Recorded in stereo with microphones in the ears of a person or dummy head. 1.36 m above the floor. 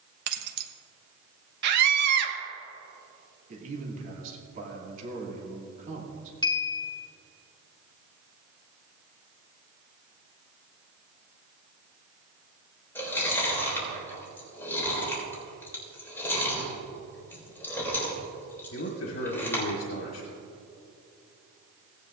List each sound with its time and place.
0.3 s keys jangling: 60° right (ahead or behind), 1.0 m
1.6 s a scream: 60° right (ahead or behind), 1.5 m
3.5 s a man speaking: 45° right (ahead or behind), 2.5 m
6.4 s a clink: 20° left (ahead or behind), 0.5 m
12.9 s chewing: 15° left (ahead or behind), 3 m
18.7 s a man speaking: 75° left (ahead or behind), 1.3 m